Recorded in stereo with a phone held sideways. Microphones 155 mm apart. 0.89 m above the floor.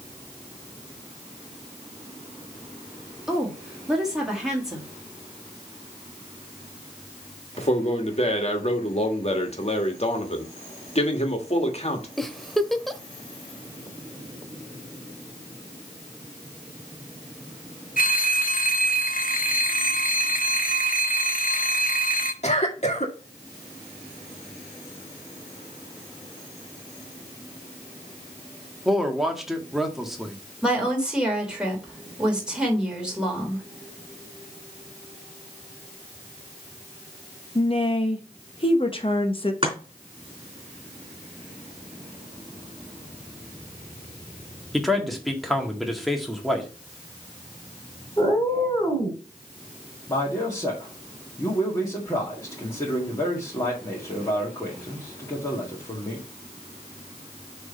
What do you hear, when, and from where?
3.3 s a woman speaking: 5° right (ahead or behind), 1.9 m
7.6 s a man speaking: 40° left (ahead or behind), 1.6 m
12.2 s a giggle: centre (ahead or behind), 0.6 m
18.0 s a phone ringing: 60° left (ahead or behind), 1.0 m
22.4 s a cough: 45° left (ahead or behind), 1.8 m
28.9 s a man speaking: centre (ahead or behind), 1.3 m
30.6 s a woman speaking: 5° right (ahead or behind), 3 m
37.5 s a woman speaking: 35° left (ahead or behind), 1.2 m
39.6 s chopping: 35° right (ahead or behind), 3 m
44.7 s a man speaking: centre (ahead or behind), 1.8 m
48.2 s a cat meowing: 20° left (ahead or behind), 2.5 m
50.1 s a man speaking: 25° left (ahead or behind), 1.8 m